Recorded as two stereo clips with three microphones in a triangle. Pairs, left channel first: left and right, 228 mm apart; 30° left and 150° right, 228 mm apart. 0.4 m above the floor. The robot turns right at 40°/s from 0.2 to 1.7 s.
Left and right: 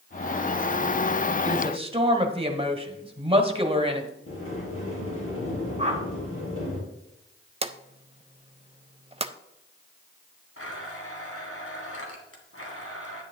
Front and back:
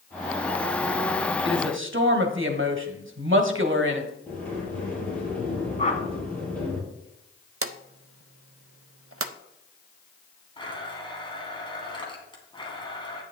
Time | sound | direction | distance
1.4 | a woman speaking | 165° right | 1.4 m
4.3 | a sliding door | 115° left | 4.5 m
5.8 | a whoosh | 30° right | 1.8 m
7.6 | a drawer | 155° right | 0.6 m
10.6 | a blender | 100° left | 2 m